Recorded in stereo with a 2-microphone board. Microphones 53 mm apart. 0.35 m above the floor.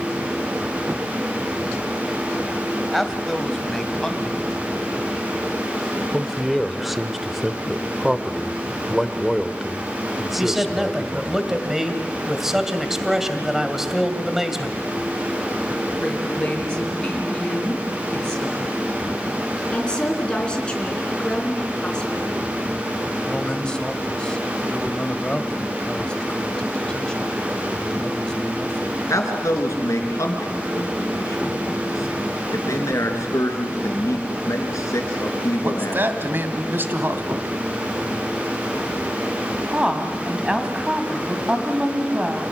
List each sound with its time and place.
2.9 s a man speaking: centre (ahead or behind), 2 m; by 7.0 s 15° left (ahead or behind), 4 m
6.1 s a man speaking: 5° right (ahead or behind), 0.9 m
10.4 s a man speaking: 10° right (ahead or behind), 2.5 m
16.0 s a woman speaking: 15° left (ahead or behind), 6.5 m
19.7 s a woman speaking: 20° left (ahead or behind), 3.5 m
23.3 s a man speaking: 15° left (ahead or behind), 1.9 m
29.1 s a man speaking: 75° left (ahead or behind), 4 m
35.6 s a man speaking: 45° right (ahead or behind), 2 m
39.7 s a woman speaking: 20° right (ahead or behind), 3 m